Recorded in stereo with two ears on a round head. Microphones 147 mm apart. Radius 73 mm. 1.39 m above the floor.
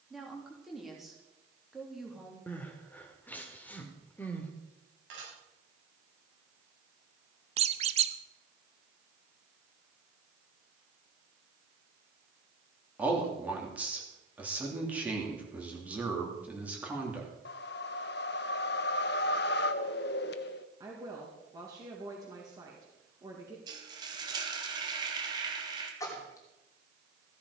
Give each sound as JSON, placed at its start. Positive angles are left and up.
{"t": 0.1, "sound": "a woman speaking", "side_deg": 0, "distance_m": 3.0}
{"t": 2.5, "sound": "crying", "side_deg": 10, "distance_m": 1.5}
{"t": 5.1, "sound": "dishes clattering", "side_deg": -75, "distance_m": 6.0}
{"t": 7.6, "sound": "a squeak", "side_deg": -35, "distance_m": 0.7}
{"t": 13.0, "sound": "a man speaking", "side_deg": -10, "distance_m": 3.0}
{"t": 17.4, "sound": "a whoosh", "side_deg": 65, "distance_m": 0.7}
{"t": 20.8, "sound": "a woman speaking", "side_deg": -20, "distance_m": 2.0}
{"t": 23.7, "sound": "frying", "side_deg": -25, "distance_m": 1.7}
{"t": 26.0, "sound": "a splash", "side_deg": 20, "distance_m": 2.5}